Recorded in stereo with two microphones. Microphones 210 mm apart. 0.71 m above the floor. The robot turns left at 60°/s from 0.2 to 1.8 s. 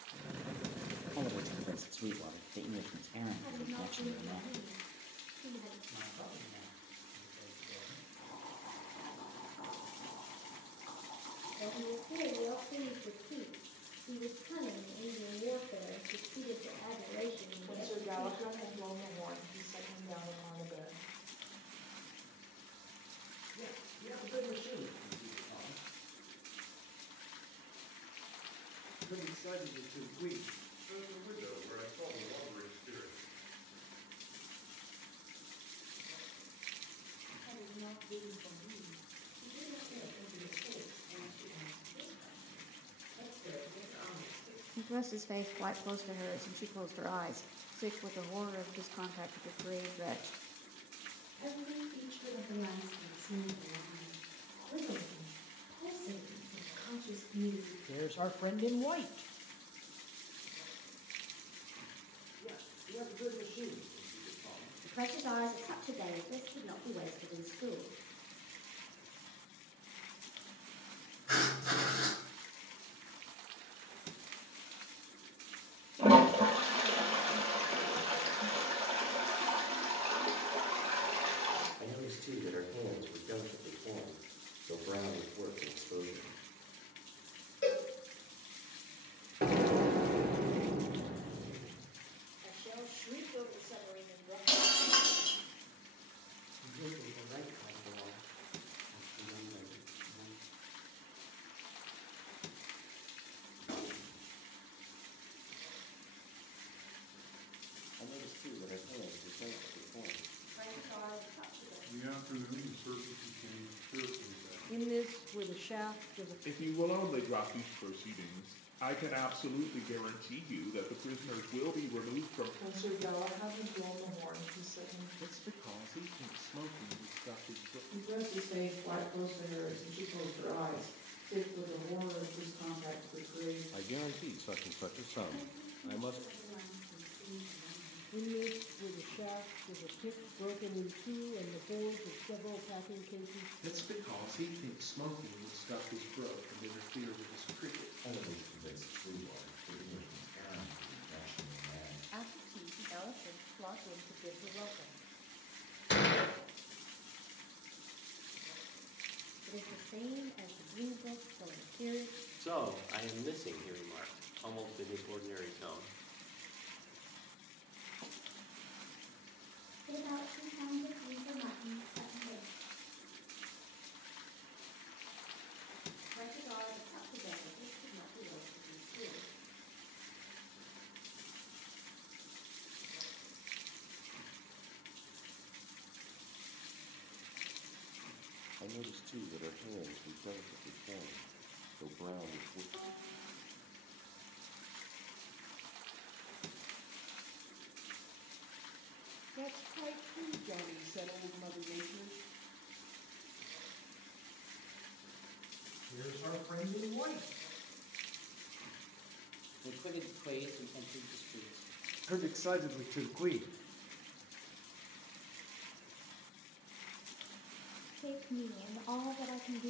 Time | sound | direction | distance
1.2 | a man speaking | 10° right | 0.6 m
3.4 | a woman speaking | 45° right (ahead or behind) | 1.6 m
5.9 | a man speaking | 80° right | 4 m
8.2 | boiling | 70° left (ahead or behind) | 3 m
11.6 | a woman speaking | 55° left (ahead or behind) | 2.5 m
17.7 | a woman speaking | 5° right (ahead or behind) | 2.0 m
23.6 | a man speaking | 40° left (ahead or behind) | 3.5 m
29.1 | a man speaking | 55° left (ahead or behind) | 1.7 m
30.9 | a man speaking | 75° right (ahead or behind) | 3 m
37.4 | a woman speaking | 40° left (ahead or behind) | 2 m
39.4 | a woman speaking | 65° right (ahead or behind) | 4 m
44.8 | a woman speaking | 15° right (ahead or behind) | 0.6 m
51.4 | a woman speaking | 65° right (ahead or behind) | 3.5 m
57.9 | a man speaking | 30° left (ahead or behind) | 0.5 m
62.4 | a man speaking | 15° left (ahead or behind) | 2.5 m
64.8 | a woman speaking | 75° right (ahead or behind) | 1.8 m
71.3 | writing | 75° right (ahead or behind) | 3.5 m
76.0 | a toilet flushing | 30° right (ahead or behind) | 1.1 m
81.8 | a man speaking | 60° right (ahead or behind) | 1.8 m
87.6 | a cowbell | 60° left (ahead or behind) | 1.7 m
89.4 | an explosion | 45° right (ahead or behind) | 0.9 m
92.4 | a woman speaking | 40° right (ahead or behind) | 2 m
94.5 | breaking glass | 20° left (ahead or behind) | 2.5 m
96.6 | a man speaking | 70° right (ahead or behind) | 2 m
103.6 | a gunshot | 60° left (ahead or behind) | 3 m
108.0 | a man speaking | 35° left (ahead or behind) | 0.9 m
110.4 | a woman speaking | 75° right (ahead or behind) | 4 m
111.8 | a man speaking | 80° right | 2 m
114.7 | a woman speaking | centre (ahead or behind) | 0.6 m
116.5 | a woman speaking | 40° left (ahead or behind) | 0.6 m
122.6 | a woman speaking | 65° right (ahead or behind) | 1.9 m
125.2 | a man speaking | 15° right (ahead or behind) | 0.7 m
127.9 | a woman speaking | 55° right (ahead or behind) | 2 m
133.7 | a man speaking | 25° left (ahead or behind) | 0.5 m
135.3 | a woman speaking | 5° left (ahead or behind) | 2.0 m
138.1 | a woman speaking | 30° left (ahead or behind) | 0.5 m
143.6 | a man speaking | 55° right (ahead or behind) | 1.3 m
148.0 | a man speaking | 35° left (ahead or behind) | 3 m
152.1 | a woman speaking | 5° right (ahead or behind) | 0.8 m
155.9 | a gunshot | 60° left (ahead or behind) | 0.7 m
159.5 | a woman speaking | 40° right (ahead or behind) | 0.7 m
162.4 | a man speaking | centre (ahead or behind) | 1.1 m
168.0 | a snare drum | 25° right (ahead or behind) | 0.8 m
169.9 | a woman speaking | 75° right (ahead or behind) | 4 m
176.0 | a woman speaking | 75° left (ahead or behind) | 1.8 m
183.0 | a clink | 20° right (ahead or behind) | 1.4 m
188.6 | a man speaking | 30° right (ahead or behind) | 0.6 m
192.7 | a piano | 5° right (ahead or behind) | 2.5 m
199.4 | a woman speaking | 35° right (ahead or behind) | 0.8 m
205.9 | a man speaking | 75° left (ahead or behind) | 5 m
209.6 | a man speaking | 30° left (ahead or behind) | 1.2 m
212.1 | a man speaking | 15° right (ahead or behind) | 0.8 m
218.0 | a woman speaking | 25° left (ahead or behind) | 0.8 m